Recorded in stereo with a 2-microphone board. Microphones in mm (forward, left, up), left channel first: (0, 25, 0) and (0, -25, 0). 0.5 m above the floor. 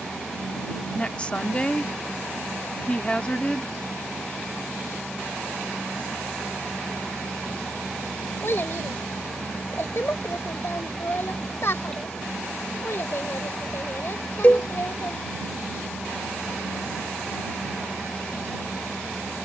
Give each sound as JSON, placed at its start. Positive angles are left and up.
{"t": 0.9, "sound": "a woman speaking", "side_deg": 20}
{"t": 8.4, "sound": "a child speaking", "side_deg": 55}
{"t": 14.4, "sound": "a cowbell", "side_deg": 35}